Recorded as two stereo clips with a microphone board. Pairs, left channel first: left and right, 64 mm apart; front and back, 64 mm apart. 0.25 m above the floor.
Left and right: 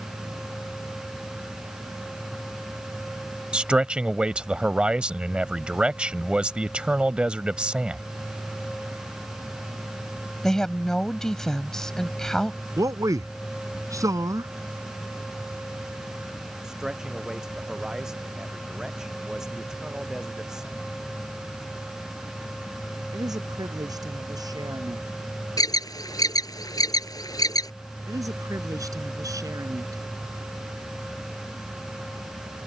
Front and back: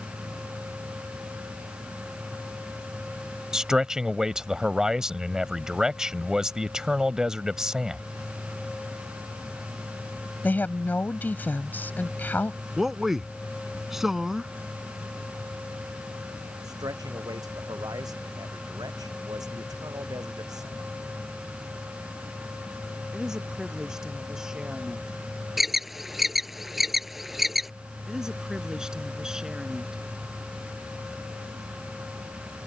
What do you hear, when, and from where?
3.5 s a man speaking: 120° right
10.4 s a woman speaking: 20° left
12.8 s a man speaking: 95° right
16.6 s a man speaking: 170° right
23.1 s a woman speaking: 100° right
25.6 s an alarm: 95° left
28.1 s a woman speaking: 100° right